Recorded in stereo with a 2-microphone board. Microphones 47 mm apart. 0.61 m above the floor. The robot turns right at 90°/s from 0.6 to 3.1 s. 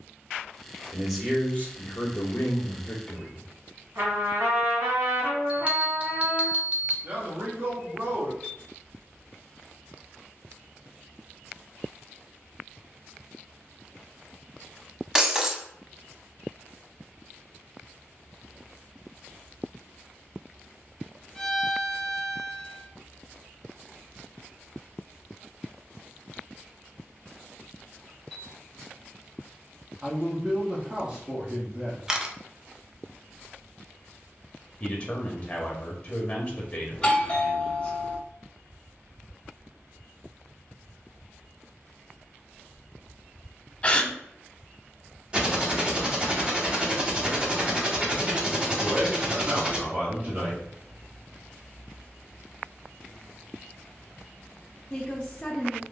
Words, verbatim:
In his ears he heard the ring of victory. Down the Ringgold Road. I will build a house for him then. He determined, however, to avenge the fate of his companions. Wait, I'm not by him tonight. They go suddenly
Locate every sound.
0.9 s a man speaking: 25° right, 1.4 m; by 3.5 s 170° left, 1.4 m
4.0 s a trumpet: 65° right (ahead or behind), 1.9 m
5.5 s a bell: 30° right (ahead or behind), 0.8 m
7.0 s a man speaking: 50° right (ahead or behind), 1.1 m
8.4 s a piano: 20° left (ahead or behind), 1.1 m
15.2 s breaking glass: 10° right (ahead or behind), 0.6 m
21.4 s a violin: 10° left (ahead or behind), 0.5 m
28.3 s a piano: 5° right (ahead or behind), 0.9 m
30.0 s a man speaking: 20° right (ahead or behind), 0.8 m
32.1 s a camera shutter: 15° right (ahead or behind), 0.5 m
34.8 s a man speaking: 20° left (ahead or behind), 0.8 m
36.9 s a doorbell: 20° left (ahead or behind), 1.0 m
43.8 s a gasp: 25° left (ahead or behind), 0.5 m
45.3 s typing on a keyboard: 20° right (ahead or behind), 1.0 m
48.8 s a man speaking: 40° right (ahead or behind), 1.3 m
54.9 s a woman speaking: 15° left (ahead or behind), 0.6 m